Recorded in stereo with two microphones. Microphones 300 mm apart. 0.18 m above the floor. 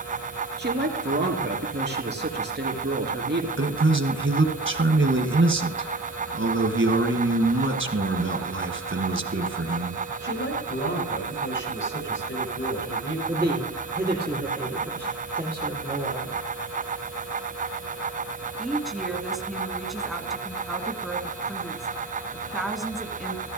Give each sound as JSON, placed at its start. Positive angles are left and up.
{"t": 0.6, "sound": "a woman speaking", "side_deg": -35, "distance_m": 2.5}
{"t": 3.6, "sound": "a man speaking", "side_deg": -40, "distance_m": 1.6}
{"t": 10.2, "sound": "a woman speaking", "side_deg": 40, "distance_m": 4.5}
{"t": 13.3, "sound": "a man speaking", "side_deg": -10, "distance_m": 4.0}
{"t": 18.6, "sound": "a woman speaking", "side_deg": 0, "distance_m": 1.9}